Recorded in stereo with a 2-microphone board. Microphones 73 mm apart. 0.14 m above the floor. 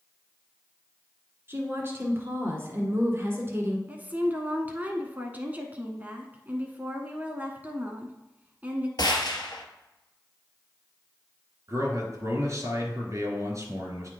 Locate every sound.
1.5 s a woman speaking: 35° right (ahead or behind), 1.4 m
3.9 s a woman speaking: 25° right (ahead or behind), 1.1 m
9.0 s a gunshot: 65° left (ahead or behind), 1.1 m
11.7 s a man speaking: 45° right (ahead or behind), 2.5 m